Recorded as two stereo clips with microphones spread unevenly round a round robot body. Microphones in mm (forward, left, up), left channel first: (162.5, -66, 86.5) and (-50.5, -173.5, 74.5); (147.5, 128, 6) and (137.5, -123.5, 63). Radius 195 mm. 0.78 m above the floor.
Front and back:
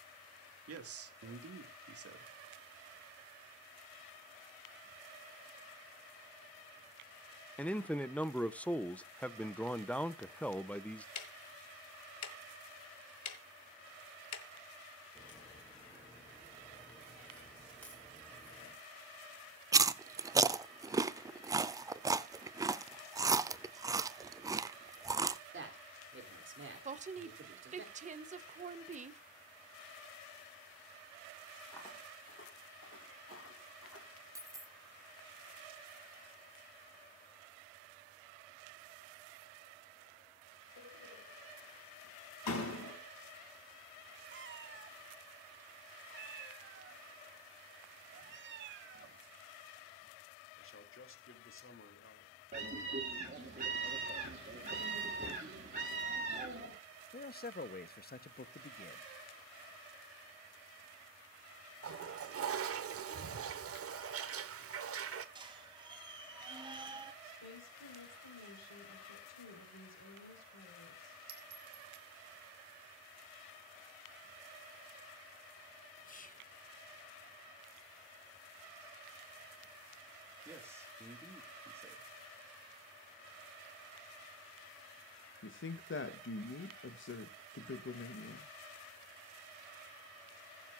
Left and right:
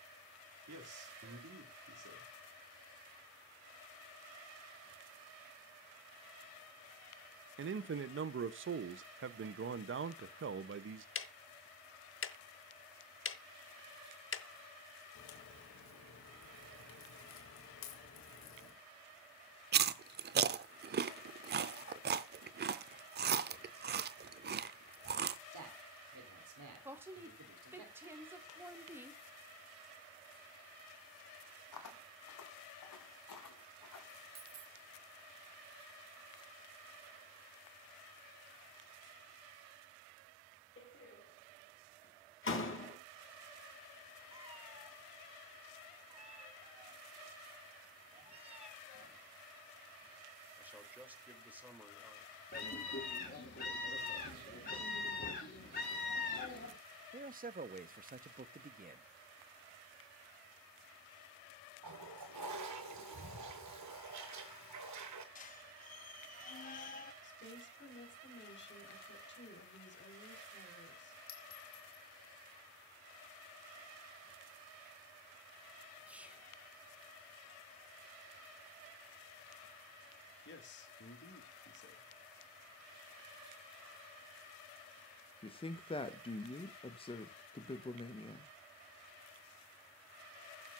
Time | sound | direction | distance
0.7 | a man speaking | 140° right | 1.9 m
7.6 | a man speaking | 60° right | 0.6 m
11.2 | ticking | 45° left | 1.2 m
15.2 | a crack | 115° left | 2 m
19.7 | chewing | 75° right | 0.5 m
25.5 | a man speaking | 120° right | 2.5 m
26.9 | a woman speaking | 175° left | 0.7 m
31.7 | footsteps | 110° left | 1.8 m
34.4 | a dropped coin | 75° right | 1.1 m
40.8 | a door slam | 50° left | 5.5 m
44.3 | a cat meowing | 140° right | 0.8 m
50.6 | a man speaking | 5° right | 2.5 m
52.5 | a scream | 145° left | 1.8 m
57.1 | a man speaking | 25° right | 0.8 m
61.8 | a toilet flushing | 125° right | 1.1 m
65.3 | a squeak | 140° left | 0.5 m
67.2 | a woman speaking | 45° left | 3.5 m
71.3 | a clink | 140° left | 0.8 m
76.1 | whispering | 15° left | 0.7 m
80.5 | a man speaking | 125° left | 1.4 m
85.4 | a woman speaking | 40° left | 0.9 m